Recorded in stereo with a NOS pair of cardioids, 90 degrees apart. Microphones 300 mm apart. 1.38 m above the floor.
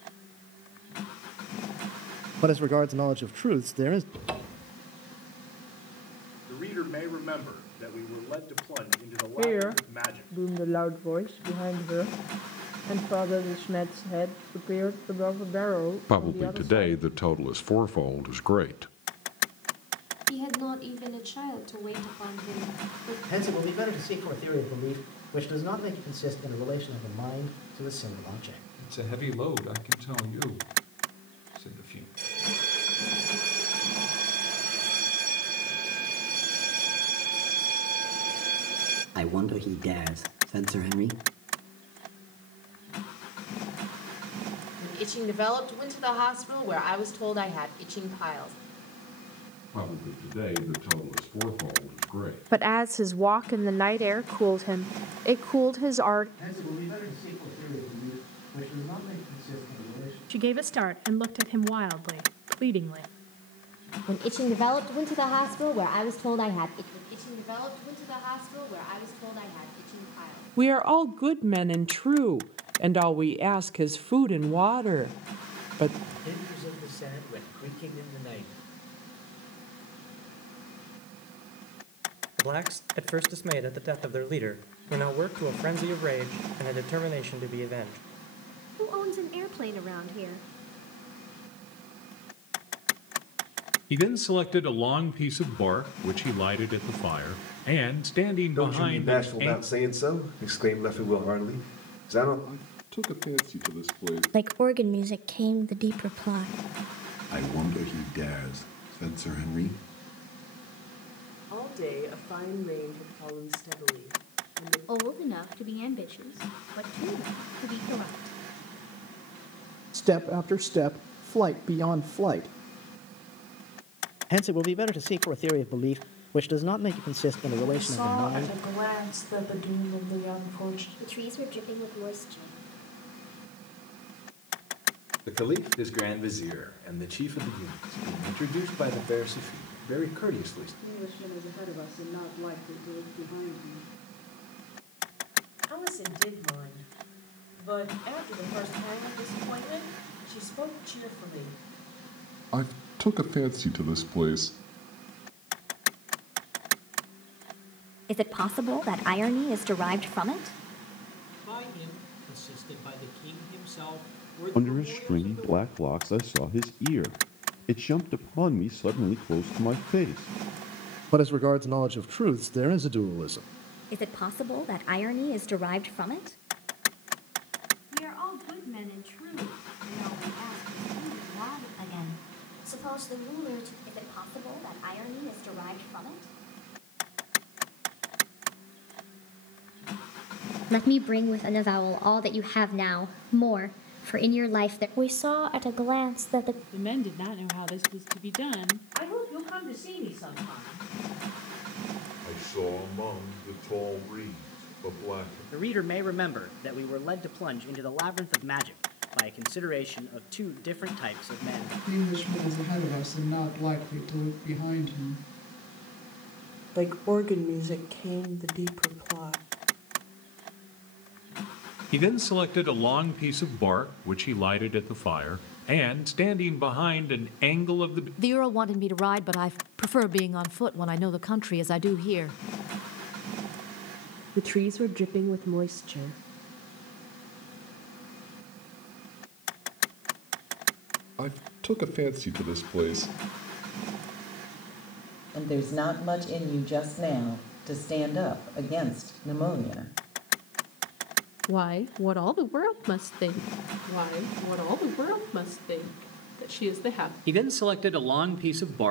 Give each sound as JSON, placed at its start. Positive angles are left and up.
{"t": 2.4, "sound": "a man speaking", "azimuth_deg": -25, "distance_m": 0.5}
{"t": 4.1, "sound": "a cupboard door", "azimuth_deg": -5, "distance_m": 1.7}
{"t": 6.5, "sound": "a man speaking", "azimuth_deg": 35, "distance_m": 5.0}
{"t": 9.4, "sound": "a woman speaking", "azimuth_deg": 5, "distance_m": 1.0}
{"t": 16.1, "sound": "a man speaking", "azimuth_deg": 60, "distance_m": 0.9}
{"t": 20.3, "sound": "a woman speaking", "azimuth_deg": 20, "distance_m": 5.0}
{"t": 23.3, "sound": "a man speaking", "azimuth_deg": 65, "distance_m": 5.5}
{"t": 28.8, "sound": "a man speaking", "azimuth_deg": 70, "distance_m": 4.5}
{"t": 32.2, "sound": "a bell", "azimuth_deg": -30, "distance_m": 0.8}
{"t": 39.1, "sound": "a man speaking", "azimuth_deg": -70, "distance_m": 1.5}
{"t": 44.8, "sound": "a woman speaking", "azimuth_deg": 45, "distance_m": 5.0}
{"t": 49.7, "sound": "a man speaking", "azimuth_deg": 60, "distance_m": 9.0}
{"t": 52.5, "sound": "a woman speaking", "azimuth_deg": -10, "distance_m": 0.6}
{"t": 56.4, "sound": "a man speaking", "azimuth_deg": 40, "distance_m": 7.5}
{"t": 60.3, "sound": "a woman speaking", "azimuth_deg": -45, "distance_m": 1.0}
{"t": 64.1, "sound": "a woman speaking", "azimuth_deg": 20, "distance_m": 1.3}
{"t": 66.9, "sound": "a woman speaking", "azimuth_deg": 70, "distance_m": 3.0}
{"t": 70.6, "sound": "a woman speaking", "azimuth_deg": -20, "distance_m": 0.7}
{"t": 76.1, "sound": "a man speaking", "azimuth_deg": 45, "distance_m": 5.0}
{"t": 82.4, "sound": "a man speaking", "azimuth_deg": -35, "distance_m": 1.6}
{"t": 88.8, "sound": "a woman speaking", "azimuth_deg": -55, "distance_m": 1.4}
{"t": 93.9, "sound": "a man speaking", "azimuth_deg": 45, "distance_m": 1.3}
{"t": 98.6, "sound": "a man speaking", "azimuth_deg": 45, "distance_m": 4.0}
{"t": 102.5, "sound": "a man speaking", "azimuth_deg": 20, "distance_m": 1.9}
{"t": 104.3, "sound": "a woman speaking", "azimuth_deg": -30, "distance_m": 0.9}
{"t": 107.3, "sound": "a man speaking", "azimuth_deg": 35, "distance_m": 3.5}
{"t": 111.5, "sound": "a woman speaking", "azimuth_deg": 45, "distance_m": 4.5}
{"t": 114.9, "sound": "a woman speaking", "azimuth_deg": 60, "distance_m": 2.0}
{"t": 119.9, "sound": "a woman speaking", "azimuth_deg": -10, "distance_m": 0.8}
{"t": 124.3, "sound": "a man speaking", "azimuth_deg": 25, "distance_m": 0.5}
{"t": 127.6, "sound": "a woman speaking", "azimuth_deg": 65, "distance_m": 6.5}
{"t": 131.0, "sound": "a woman speaking", "azimuth_deg": 65, "distance_m": 3.5}
{"t": 135.3, "sound": "a man speaking", "azimuth_deg": 55, "distance_m": 4.5}
{"t": 140.8, "sound": "a woman speaking", "azimuth_deg": 50, "distance_m": 3.5}
{"t": 145.7, "sound": "a woman speaking", "azimuth_deg": 40, "distance_m": 8.0}
{"t": 152.5, "sound": "a man speaking", "azimuth_deg": -15, "distance_m": 2.0}
{"t": 158.1, "sound": "a woman speaking", "azimuth_deg": 0, "distance_m": 1.4}
{"t": 161.4, "sound": "a man speaking", "azimuth_deg": 20, "distance_m": 4.5}
{"t": 164.6, "sound": "a man speaking", "azimuth_deg": 30, "distance_m": 0.6}
{"t": 171.1, "sound": "a man speaking", "azimuth_deg": -20, "distance_m": 0.8}
{"t": 173.9, "sound": "a woman speaking", "azimuth_deg": 35, "distance_m": 1.4}
{"t": 177.9, "sound": "a woman speaking", "azimuth_deg": 50, "distance_m": 8.5}
{"t": 181.8, "sound": "a woman speaking", "azimuth_deg": 60, "distance_m": 8.5}
{"t": 183.9, "sound": "a woman speaking", "azimuth_deg": 70, "distance_m": 5.5}
{"t": 190.7, "sound": "a woman speaking", "azimuth_deg": 35, "distance_m": 1.2}
{"t": 195.0, "sound": "a woman speaking", "azimuth_deg": -20, "distance_m": 1.8}
{"t": 196.6, "sound": "a woman speaking", "azimuth_deg": 25, "distance_m": 2.5}
{"t": 198.9, "sound": "a woman speaking", "azimuth_deg": 50, "distance_m": 7.5}
{"t": 202.2, "sound": "a man speaking", "azimuth_deg": 35, "distance_m": 5.5}
{"t": 205.5, "sound": "a man speaking", "azimuth_deg": 50, "distance_m": 1.2}
{"t": 211.9, "sound": "a woman speaking", "azimuth_deg": 30, "distance_m": 7.5}
{"t": 216.8, "sound": "a woman speaking", "azimuth_deg": 10, "distance_m": 2.5}
{"t": 221.9, "sound": "a man speaking", "azimuth_deg": 60, "distance_m": 1.4}
{"t": 228.2, "sound": "a woman speaking", "azimuth_deg": 65, "distance_m": 0.5}
{"t": 234.4, "sound": "a woman speaking", "azimuth_deg": -45, "distance_m": 1.0}
{"t": 241.2, "sound": "a man speaking", "azimuth_deg": -25, "distance_m": 1.7}
{"t": 245.3, "sound": "a woman speaking", "azimuth_deg": 15, "distance_m": 3.5}
{"t": 251.5, "sound": "a woman speaking", "azimuth_deg": 55, "distance_m": 0.6}
{"t": 253.9, "sound": "a woman speaking", "azimuth_deg": 60, "distance_m": 2.5}
{"t": 257.3, "sound": "a man speaking", "azimuth_deg": -45, "distance_m": 1.4}